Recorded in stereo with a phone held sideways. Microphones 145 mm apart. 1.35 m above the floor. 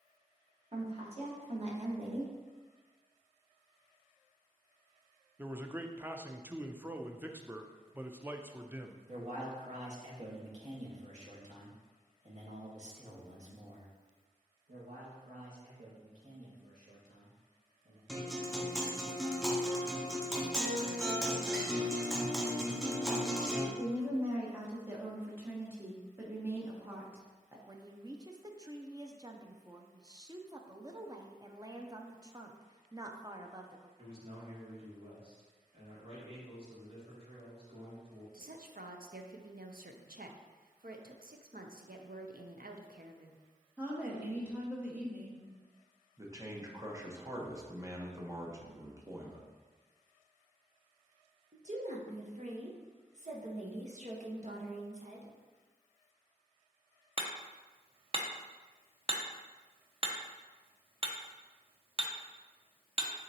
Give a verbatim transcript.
From Katya, from that young lady. There was a great passing to and fro in Vicksburg, but its lights were dim. Their wild cries echoed in the canyon for a short time, and then all was still once more. Their wild cries echoed in the canyon for a short time, and then... We never married out of their own fraternity, but remained apart. But when he reaches the tree he is jumping for, he shoots up a little way and lands on the trunk, not far above them. It was now nearly due west, and at right angles to the different trails going towards. Such frauds there could be no certain check, for it took six months to get word in and out of Caribou. How then, any time of the evening? The change crushes hardest the man at the margins of employment. Do not be afraid, said the lady, stroking Donnering's head.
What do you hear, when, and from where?
0.7 s a woman speaking: 45° right (ahead or behind), 1.6 m
5.4 s a man speaking: 15° right (ahead or behind), 0.5 m
9.1 s a man speaking: 55° right (ahead or behind), 1.7 m
14.7 s a man speaking: 60° right (ahead or behind), 1.9 m
18.1 s a guitar: centre (ahead or behind), 1.6 m
23.8 s a woman speaking: 15° right (ahead or behind), 1.4 m
27.7 s a woman speaking: 25° right (ahead or behind), 0.7 m
34.0 s a man speaking: 40° right (ahead or behind), 3 m
38.3 s a woman speaking: 80° right, 0.7 m
43.8 s a woman speaking: 10° right (ahead or behind), 1.7 m
46.2 s a man speaking: 20° right (ahead or behind), 1.2 m
51.5 s a woman speaking: 55° right (ahead or behind), 1.2 m
57.2 s hammering: 40° right (ahead or behind), 0.7 m